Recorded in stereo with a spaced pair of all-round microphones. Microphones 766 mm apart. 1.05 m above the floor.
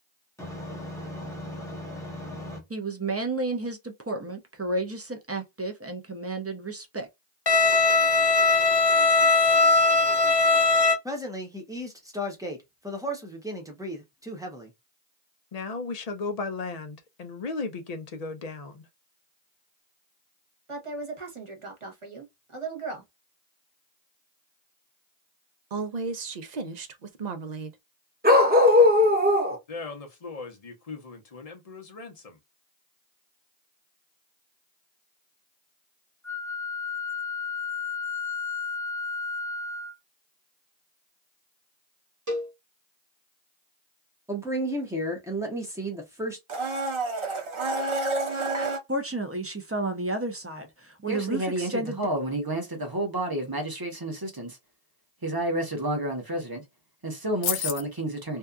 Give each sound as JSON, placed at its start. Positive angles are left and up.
{"t": 0.4, "sound": "a microwave", "side_deg": 5, "distance_m": 0.8}
{"t": 2.7, "sound": "a woman speaking", "side_deg": -20, "distance_m": 0.6}
{"t": 7.5, "sound": "a violin", "side_deg": 35, "distance_m": 0.6}
{"t": 11.1, "sound": "a man speaking", "side_deg": -5, "distance_m": 0.8}
{"t": 15.5, "sound": "a woman speaking", "side_deg": 60, "distance_m": 0.6}
{"t": 20.7, "sound": "a woman speaking", "side_deg": -40, "distance_m": 1.1}
{"t": 25.7, "sound": "a woman speaking", "side_deg": -65, "distance_m": 0.7}
{"t": 28.2, "sound": "a dog barking", "side_deg": -15, "distance_m": 0.8}
{"t": 29.7, "sound": "a man speaking", "side_deg": 55, "distance_m": 0.8}
{"t": 36.2, "sound": "a flute", "side_deg": 45, "distance_m": 1.0}
{"t": 42.3, "sound": "a cowbell", "side_deg": -25, "distance_m": 0.9}
{"t": 44.3, "sound": "a woman speaking", "side_deg": -5, "distance_m": 0.7}
{"t": 46.5, "sound": "a blender", "side_deg": -40, "distance_m": 0.7}
{"t": 48.9, "sound": "a woman speaking", "side_deg": -20, "distance_m": 0.6}
{"t": 51.1, "sound": "a man speaking", "side_deg": -30, "distance_m": 0.9}
{"t": 57.4, "sound": "keys jangling", "side_deg": 55, "distance_m": 0.5}